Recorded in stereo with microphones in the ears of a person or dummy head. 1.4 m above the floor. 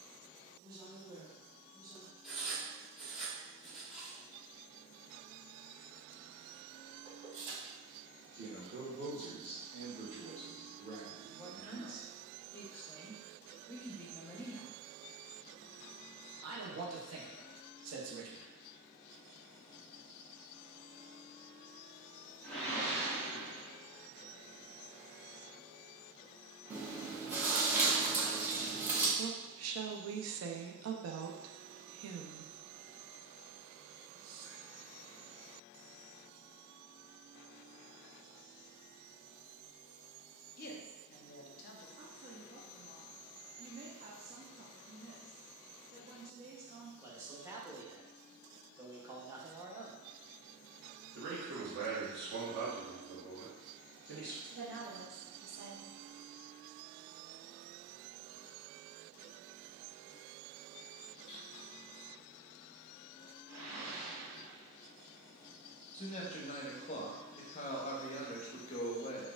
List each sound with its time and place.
0.6 s a woman speaking: 20° right (ahead or behind), 0.8 m
2.2 s writing: 5° left (ahead or behind), 1.0 m
7.0 s keys jangling: 60° right (ahead or behind), 1.5 m
8.4 s a man speaking: 40° right (ahead or behind), 1.4 m
11.4 s a woman speaking: 10° left (ahead or behind), 0.6 m
16.4 s a man speaking: 85° right, 0.8 m
22.4 s a whoosh: 5° left (ahead or behind), 1.0 m
26.7 s chewing: 10° right (ahead or behind), 0.7 m
29.2 s a woman speaking: 85° right, 0.5 m
34.2 s whispering: 80° right, 0.9 m
40.6 s a woman speaking: 55° left (ahead or behind), 0.6 m
42.0 s a woman speaking: 40° right (ahead or behind), 0.7 m
47.0 s a man speaking: 15° right (ahead or behind), 0.7 m
51.1 s a man speaking: 60° right (ahead or behind), 1.1 m
54.4 s a woman speaking: 65° right (ahead or behind), 0.9 m
61.2 s whispering: 30° left (ahead or behind), 0.8 m
63.5 s a whoosh: 10° right (ahead or behind), 0.9 m
65.9 s a man speaking: 35° left (ahead or behind), 0.6 m